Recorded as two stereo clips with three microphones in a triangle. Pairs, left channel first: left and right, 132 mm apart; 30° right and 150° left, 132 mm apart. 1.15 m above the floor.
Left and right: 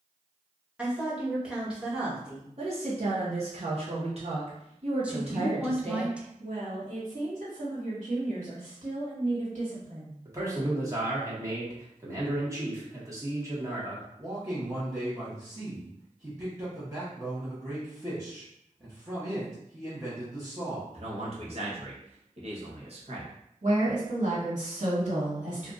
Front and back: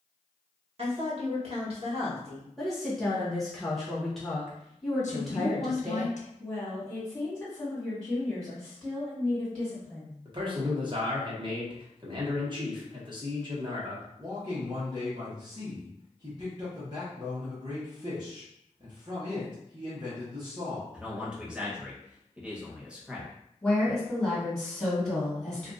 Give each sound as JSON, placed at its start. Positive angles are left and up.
{"t": 0.8, "sound": "a woman speaking", "azimuth_deg": -170, "distance_m": 1.4}
{"t": 2.6, "sound": "a woman speaking", "azimuth_deg": -120, "distance_m": 0.9}
{"t": 5.0, "sound": "a woman speaking", "azimuth_deg": -10, "distance_m": 0.7}
{"t": 6.4, "sound": "a woman speaking", "azimuth_deg": -115, "distance_m": 1.8}
{"t": 10.2, "sound": "a man speaking", "azimuth_deg": -155, "distance_m": 1.3}
{"t": 14.2, "sound": "a man speaking", "azimuth_deg": -160, "distance_m": 1.2}
{"t": 20.9, "sound": "a man speaking", "azimuth_deg": -130, "distance_m": 1.2}
{"t": 23.6, "sound": "a woman speaking", "azimuth_deg": -110, "distance_m": 1.8}